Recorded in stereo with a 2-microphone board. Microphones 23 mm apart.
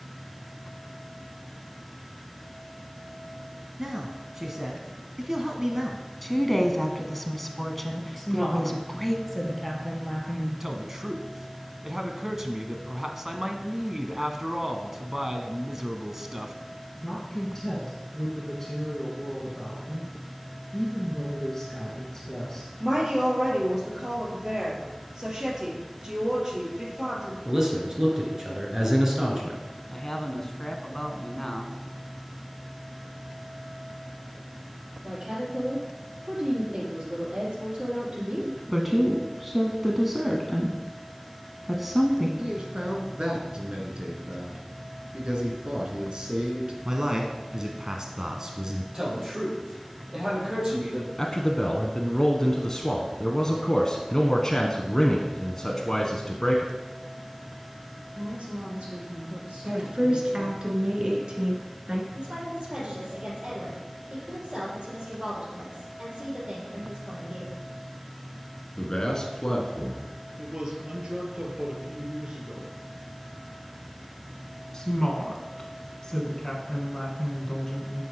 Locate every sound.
3.8 s a man speaking: 20° right (ahead or behind), 1.1 m
6.2 s a woman speaking: 10° left (ahead or behind), 1.1 m
8.2 s a woman speaking: centre (ahead or behind), 2.5 m
10.6 s a man speaking: 20° right (ahead or behind), 1.1 m
17.0 s a woman speaking: 15° left (ahead or behind), 1.8 m
22.8 s a woman speaking: 35° right (ahead or behind), 3 m
27.4 s a man speaking: 25° right (ahead or behind), 2.5 m
29.9 s a man speaking: 15° left (ahead or behind), 1.4 m
35.0 s a woman speaking: 40° right (ahead or behind), 5.5 m
38.7 s a woman speaking: 5° right (ahead or behind), 1.1 m
42.4 s a man speaking: 45° right (ahead or behind), 2 m
46.9 s a man speaking: 30° right (ahead or behind), 1.1 m
48.9 s a man speaking: 35° right (ahead or behind), 5 m
51.2 s a man speaking: 20° left (ahead or behind), 1.2 m
58.1 s a woman speaking: 70° right (ahead or behind), 3.5 m
59.6 s a woman speaking: 40° right (ahead or behind), 2.5 m
62.1 s a woman speaking: 45° right (ahead or behind), 5.5 m
68.8 s a man speaking: 35° left (ahead or behind), 2.0 m
70.4 s a man speaking: 40° right (ahead or behind), 3 m
74.7 s a woman speaking: 25° left (ahead or behind), 1.6 m